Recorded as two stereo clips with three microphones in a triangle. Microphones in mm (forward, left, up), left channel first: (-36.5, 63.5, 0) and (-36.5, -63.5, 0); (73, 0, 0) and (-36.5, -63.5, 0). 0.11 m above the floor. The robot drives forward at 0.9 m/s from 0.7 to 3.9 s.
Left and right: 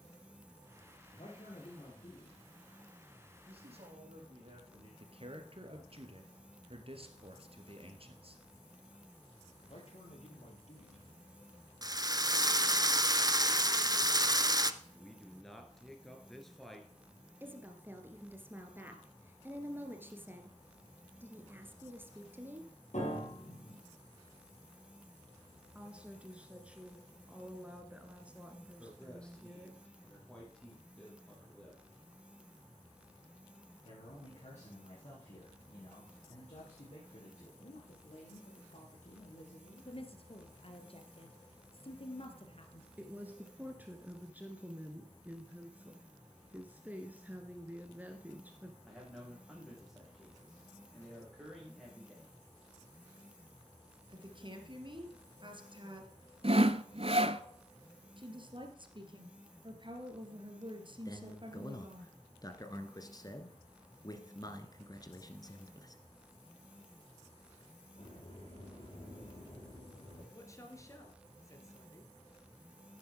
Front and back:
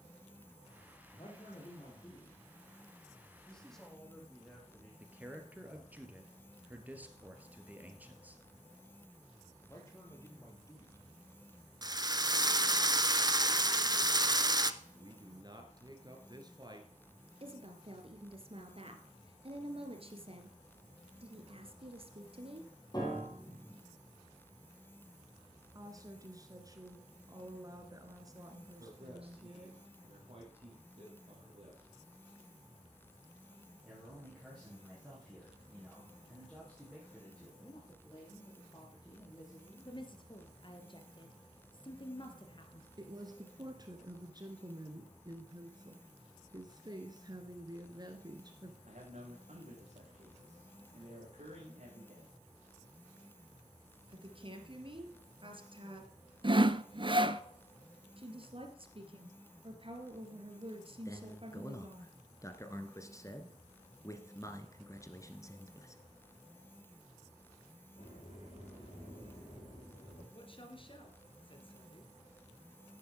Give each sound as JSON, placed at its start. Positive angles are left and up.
{"t": 1.1, "sound": "a man speaking", "azimuth_deg": 65, "distance_m": 3.0}
{"t": 3.5, "sound": "a man speaking", "azimuth_deg": -55, "distance_m": 4.0}
{"t": 5.0, "sound": "a man speaking", "azimuth_deg": -75, "distance_m": 2.0}
{"t": 9.6, "sound": "a man speaking", "azimuth_deg": 90, "distance_m": 3.0}
{"t": 11.8, "sound": "a drill", "azimuth_deg": -120, "distance_m": 0.6}
{"t": 14.8, "sound": "a man speaking", "azimuth_deg": 175, "distance_m": 2.0}
{"t": 17.4, "sound": "a woman speaking", "azimuth_deg": -160, "distance_m": 1.8}
{"t": 22.9, "sound": "a piano", "azimuth_deg": 85, "distance_m": 4.5}
{"t": 25.8, "sound": "a woman speaking", "azimuth_deg": -160, "distance_m": 1.2}
{"t": 28.8, "sound": "a man speaking", "azimuth_deg": 170, "distance_m": 5.5}
{"t": 33.8, "sound": "a man speaking", "azimuth_deg": 120, "distance_m": 5.5}
{"t": 37.6, "sound": "a woman speaking", "azimuth_deg": 90, "distance_m": 3.0}
{"t": 39.9, "sound": "a woman speaking", "azimuth_deg": 65, "distance_m": 1.8}
{"t": 43.0, "sound": "a woman speaking", "azimuth_deg": -155, "distance_m": 1.2}
{"t": 48.8, "sound": "a man speaking", "azimuth_deg": 180, "distance_m": 5.5}
{"t": 54.1, "sound": "a woman speaking", "azimuth_deg": -125, "distance_m": 2.5}
{"t": 56.4, "sound": "sawing", "azimuth_deg": -110, "distance_m": 0.5}
{"t": 58.2, "sound": "a woman speaking", "azimuth_deg": -125, "distance_m": 2.0}
{"t": 61.0, "sound": "a man speaking", "azimuth_deg": 70, "distance_m": 1.4}
{"t": 68.0, "sound": "a sliding door", "azimuth_deg": 50, "distance_m": 6.5}
{"t": 70.3, "sound": "a man speaking", "azimuth_deg": 35, "distance_m": 2.5}